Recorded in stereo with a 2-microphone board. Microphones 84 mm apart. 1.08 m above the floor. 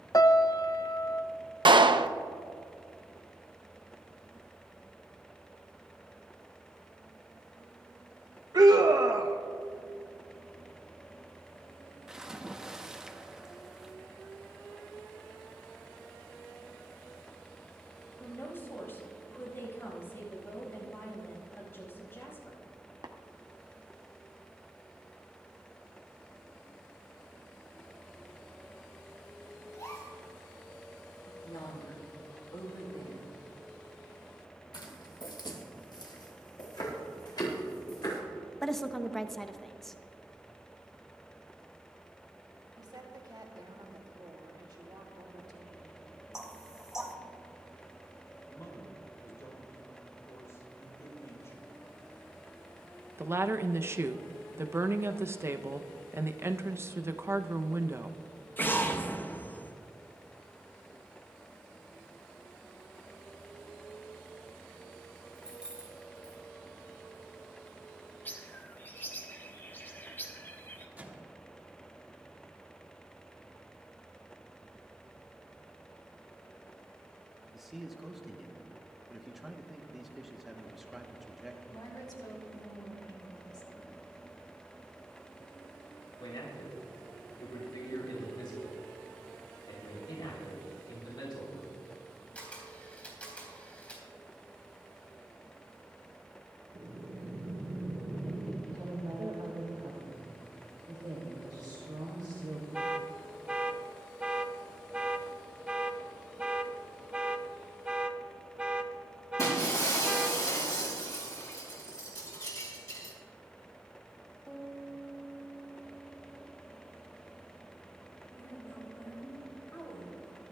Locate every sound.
0.1 s a piano: 45° left (ahead or behind), 0.6 m
1.6 s a clap: 65° right (ahead or behind), 0.5 m
8.5 s a scream: 50° right (ahead or behind), 0.6 m
12.1 s a splash: 5° right (ahead or behind), 0.8 m
18.2 s a woman speaking: 25° left (ahead or behind), 5 m
23.0 s tapping: 50° right (ahead or behind), 0.7 m
29.7 s a gasp: 40° left (ahead or behind), 2.5 m
31.3 s a woman speaking: 60° left (ahead or behind), 2.5 m
34.7 s footsteps: 55° left (ahead or behind), 2.0 m
38.6 s a woman speaking: 5° left (ahead or behind), 0.8 m
42.8 s a woman speaking: 50° right (ahead or behind), 2.5 m
46.3 s knocking: 5° right (ahead or behind), 1.7 m
48.5 s a man speaking: 35° left (ahead or behind), 3.5 m
53.2 s a woman speaking: 30° right (ahead or behind), 0.5 m
58.6 s an explosion: 25° left (ahead or behind), 0.8 m
65.3 s keys jangling: 10° right (ahead or behind), 5 m
68.2 s a bird: 25° left (ahead or behind), 1.2 m
71.0 s a microwave: 20° right (ahead or behind), 1.7 m
77.5 s a man speaking: 5° right (ahead or behind), 0.9 m
81.7 s a woman speaking: 50° left (ahead or behind), 3.5 m
86.2 s a man speaking: 65° left (ahead or behind), 3 m
92.3 s a camera shutter: 15° left (ahead or behind), 3.5 m
96.7 s breathing: 55° right (ahead or behind), 1.5 m
98.7 s a woman speaking: 55° right (ahead or behind), 2 m
102.7 s an alarm: 10° right (ahead or behind), 0.8 m
109.4 s breaking glass: 40° left (ahead or behind), 5 m
114.5 s a piano: 15° left (ahead or behind), 2.5 m
118.3 s a woman speaking: 30° left (ahead or behind), 2.5 m